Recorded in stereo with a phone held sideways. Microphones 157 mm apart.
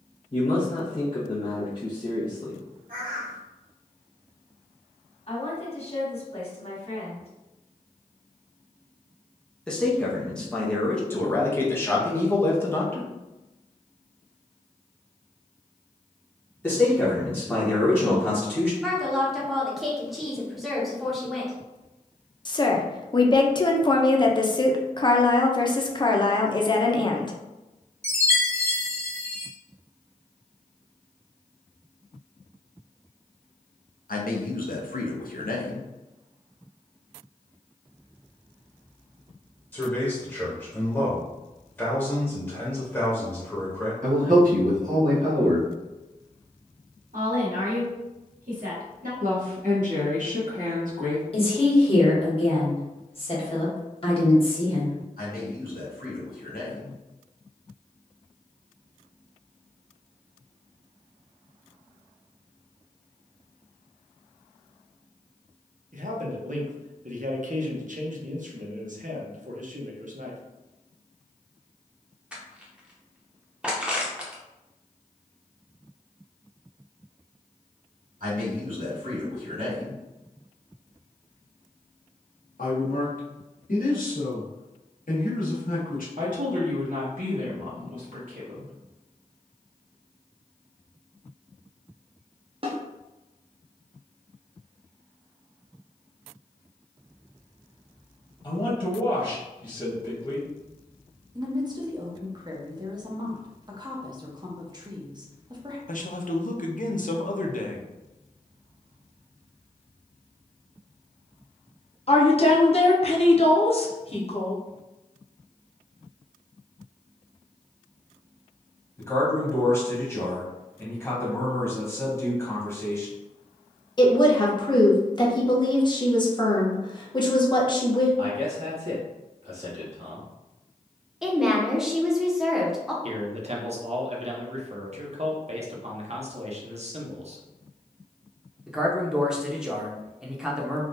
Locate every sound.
0.3 s a man speaking: 35° left (ahead or behind), 0.9 m
2.9 s a bird: 70° right (ahead or behind), 1.1 m
5.3 s a woman speaking: 45° left (ahead or behind), 1.5 m
9.7 s a man speaking: 5° left (ahead or behind), 0.7 m
11.1 s a man speaking: 15° left (ahead or behind), 0.7 m
16.6 s a man speaking: 15° left (ahead or behind), 1.0 m
18.8 s a woman speaking: centre (ahead or behind), 0.8 m
22.4 s a woman speaking: 30° left (ahead or behind), 0.5 m
28.0 s a chime: 20° right (ahead or behind), 0.7 m
34.1 s a man speaking: 75° left (ahead or behind), 0.6 m
39.7 s a man speaking: 10° left (ahead or behind), 0.9 m
44.0 s a man speaking: 65° right (ahead or behind), 0.8 m
47.1 s a woman speaking: 70° right (ahead or behind), 1.5 m
49.2 s a woman speaking: 60° right (ahead or behind), 1.5 m
51.3 s a woman speaking: 40° left (ahead or behind), 1.4 m
55.2 s a man speaking: 80° left, 1.3 m
65.9 s a man speaking: 60° right (ahead or behind), 0.7 m
72.3 s crushing: 5° right (ahead or behind), 0.7 m
78.2 s a man speaking: 70° right (ahead or behind), 1.8 m
82.6 s a man speaking: 70° left (ahead or behind), 1.2 m
86.2 s a woman speaking: 65° right (ahead or behind), 0.8 m
92.6 s a snare drum: 40° right (ahead or behind), 0.6 m
98.4 s a man speaking: 35° left (ahead or behind), 1.0 m
101.3 s a woman speaking: 30° right (ahead or behind), 0.8 m
105.9 s a man speaking: 60° left (ahead or behind), 0.5 m
112.1 s a woman speaking: 45° left (ahead or behind), 0.7 m
119.0 s a man speaking: 15° left (ahead or behind), 0.8 m
124.0 s a woman speaking: 30° left (ahead or behind), 0.8 m
128.2 s a man speaking: 45° right (ahead or behind), 1.7 m
131.2 s a woman speaking: 5° right (ahead or behind), 0.8 m
133.0 s a man speaking: 45° right (ahead or behind), 0.7 m
138.7 s a man speaking: 5° right (ahead or behind), 0.7 m